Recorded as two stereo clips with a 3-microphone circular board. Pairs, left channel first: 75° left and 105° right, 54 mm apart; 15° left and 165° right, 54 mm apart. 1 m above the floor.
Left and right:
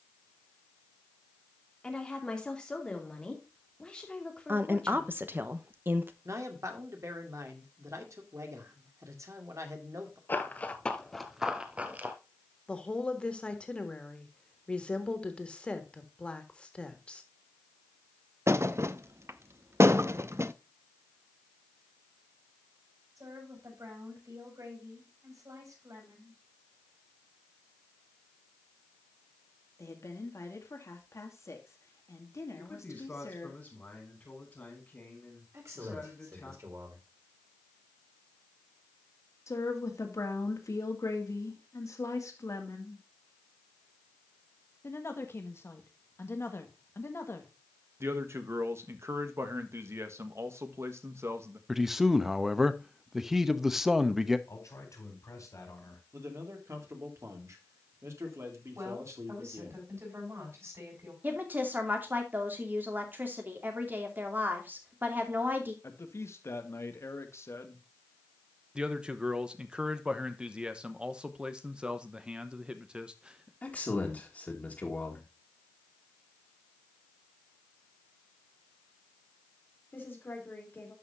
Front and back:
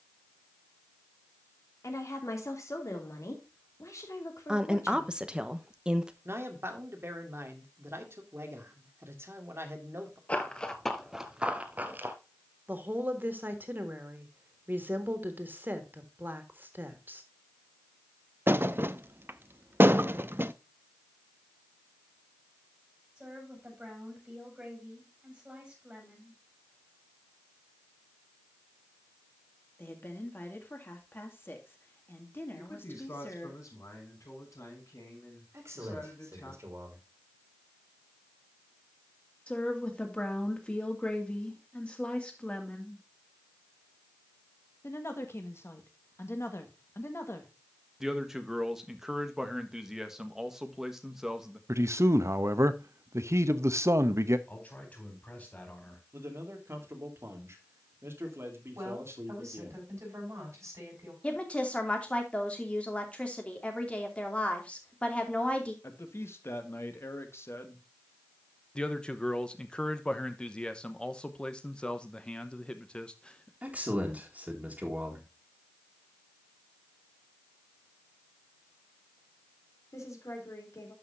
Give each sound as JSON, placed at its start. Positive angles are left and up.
{"t": 1.8, "sound": "a woman speaking", "azimuth_deg": 0, "distance_m": 2.5}
{"t": 4.5, "sound": "a woman speaking", "azimuth_deg": -100, "distance_m": 1.0}
{"t": 6.2, "sound": "a man speaking", "azimuth_deg": -125, "distance_m": 2.0}
{"t": 10.3, "sound": "running footsteps", "azimuth_deg": 65, "distance_m": 1.2}
{"t": 12.7, "sound": "a woman speaking", "azimuth_deg": 145, "distance_m": 1.7}
{"t": 18.5, "sound": "a thud", "azimuth_deg": -125, "distance_m": 0.5}
{"t": 23.2, "sound": "a woman speaking", "azimuth_deg": -100, "distance_m": 6.0}
{"t": 29.8, "sound": "a woman speaking", "azimuth_deg": 60, "distance_m": 2.0}
{"t": 32.5, "sound": "a man speaking", "azimuth_deg": 15, "distance_m": 6.0}
{"t": 35.5, "sound": "a man speaking", "azimuth_deg": -130, "distance_m": 3.5}
{"t": 39.5, "sound": "a woman speaking", "azimuth_deg": 80, "distance_m": 2.0}
{"t": 44.8, "sound": "a woman speaking", "azimuth_deg": 45, "distance_m": 1.6}
{"t": 48.0, "sound": "a man speaking", "azimuth_deg": -85, "distance_m": 1.3}
{"t": 51.7, "sound": "a man speaking", "azimuth_deg": 170, "distance_m": 0.8}
{"t": 54.5, "sound": "a man speaking", "azimuth_deg": 70, "distance_m": 4.5}
{"t": 56.1, "sound": "a man speaking", "azimuth_deg": -130, "distance_m": 2.5}
{"t": 58.8, "sound": "a woman speaking", "azimuth_deg": -140, "distance_m": 6.5}
{"t": 61.2, "sound": "a woman speaking", "azimuth_deg": -50, "distance_m": 2.5}
{"t": 65.8, "sound": "a man speaking", "azimuth_deg": 45, "distance_m": 1.4}
{"t": 68.8, "sound": "a man speaking", "azimuth_deg": -45, "distance_m": 0.9}
{"t": 73.6, "sound": "a man speaking", "azimuth_deg": 135, "distance_m": 1.7}
{"t": 79.9, "sound": "a woman speaking", "azimuth_deg": 25, "distance_m": 3.5}